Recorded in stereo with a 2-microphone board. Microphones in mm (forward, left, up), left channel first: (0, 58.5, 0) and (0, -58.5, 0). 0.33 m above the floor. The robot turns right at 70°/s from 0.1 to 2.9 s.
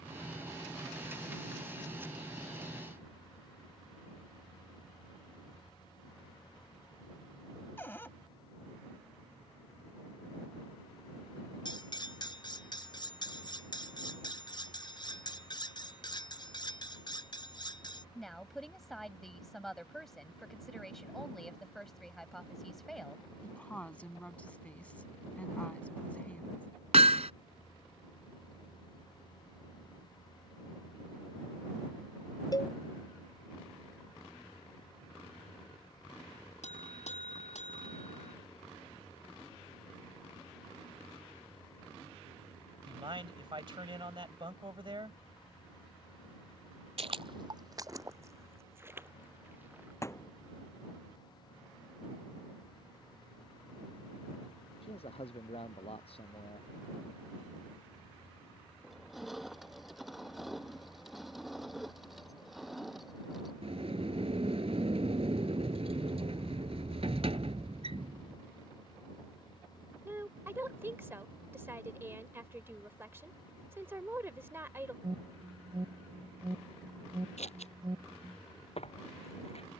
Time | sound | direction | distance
7.8 | a cupboard door | 20° left (ahead or behind) | ?
11.7 | cutlery clinking | 40° left (ahead or behind) | ?
18.1 | a woman speaking | centre (ahead or behind) | ?
23.4 | a woman speaking | 10° left (ahead or behind) | ?
26.9 | hammering | 70° right (ahead or behind) | ?
32.5 | a cowbell | 30° left (ahead or behind) | ?
36.6 | a buzzer | 75° left (ahead or behind) | ?
42.9 | a man speaking | 45° right (ahead or behind) | ?
47.0 | footsteps | 60° right (ahead or behind) | ?
50.0 | a thud | 25° left (ahead or behind) | ?
54.8 | a man speaking | 55° left (ahead or behind) | ?
58.8 | crushing | centre (ahead or behind) | ?
63.6 | a sliding door | 60° right (ahead or behind) | ?
70.0 | a woman speaking | 20° right (ahead or behind) | ?
75.0 | an alarm | 45° right (ahead or behind) | ?
77.4 | scissors | 70° left (ahead or behind) | ?
78.8 | tearing paper | 60° left (ahead or behind) | ?